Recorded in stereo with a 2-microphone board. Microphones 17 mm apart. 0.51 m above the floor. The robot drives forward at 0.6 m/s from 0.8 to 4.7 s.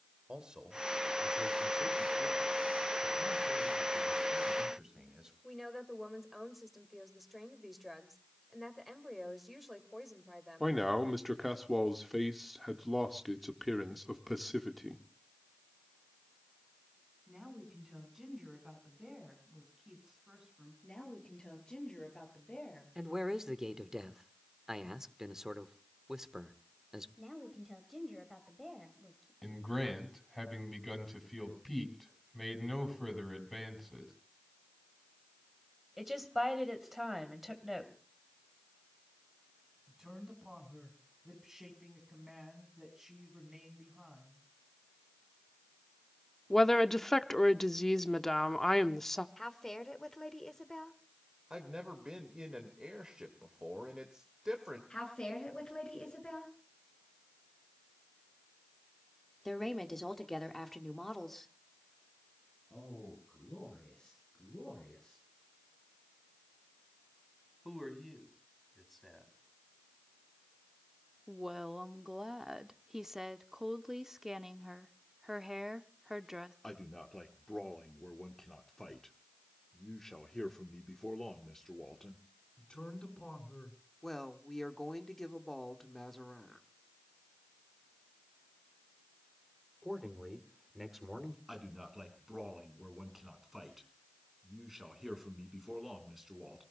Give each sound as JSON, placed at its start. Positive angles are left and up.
{"t": 0.3, "sound": "a man speaking", "side_deg": -60, "distance_m": 2.0}
{"t": 5.4, "sound": "a woman speaking", "side_deg": -10, "distance_m": 2.5}
{"t": 10.6, "sound": "a man speaking", "side_deg": -5, "distance_m": 1.2}
{"t": 17.3, "sound": "a woman speaking", "side_deg": -25, "distance_m": 6.0}
{"t": 20.8, "sound": "a woman speaking", "side_deg": 70, "distance_m": 7.5}
{"t": 22.9, "sound": "a man speaking", "side_deg": -35, "distance_m": 1.1}
{"t": 27.2, "sound": "a woman speaking", "side_deg": 0, "distance_m": 2.0}
{"t": 29.4, "sound": "a man speaking", "side_deg": 0, "distance_m": 3.5}
{"t": 36.0, "sound": "a woman speaking", "side_deg": -10, "distance_m": 2.5}
{"t": 39.9, "sound": "a man speaking", "side_deg": -20, "distance_m": 5.0}
{"t": 46.5, "sound": "a woman speaking", "side_deg": 20, "distance_m": 0.7}
{"t": 49.4, "sound": "a woman speaking", "side_deg": 25, "distance_m": 1.2}
{"t": 51.5, "sound": "a man speaking", "side_deg": -50, "distance_m": 1.7}
{"t": 54.9, "sound": "a woman speaking", "side_deg": 65, "distance_m": 8.5}
{"t": 59.5, "sound": "a woman speaking", "side_deg": 20, "distance_m": 1.2}
{"t": 62.7, "sound": "a man speaking", "side_deg": 50, "distance_m": 9.5}
{"t": 67.7, "sound": "a man speaking", "side_deg": 10, "distance_m": 3.0}
{"t": 71.3, "sound": "a woman speaking", "side_deg": -30, "distance_m": 0.7}
{"t": 76.6, "sound": "a man speaking", "side_deg": 25, "distance_m": 1.0}
{"t": 82.6, "sound": "a man speaking", "side_deg": 80, "distance_m": 6.0}
{"t": 84.0, "sound": "a woman speaking", "side_deg": 20, "distance_m": 1.3}
{"t": 89.8, "sound": "a man speaking", "side_deg": -15, "distance_m": 1.9}
{"t": 91.5, "sound": "a man speaking", "side_deg": -15, "distance_m": 4.0}